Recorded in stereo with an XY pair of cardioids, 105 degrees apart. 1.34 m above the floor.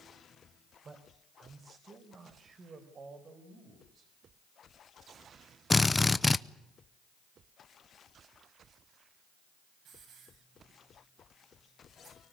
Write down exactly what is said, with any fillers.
but I'm still not sure of all the rules.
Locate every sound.
0.8 s a man speaking: 45° right, 4.5 m; by 4.1 s 40° right, 6.5 m
5.7 s a drill: 20° left, 0.7 m
9.8 s a hiss: 65° right, 9.5 m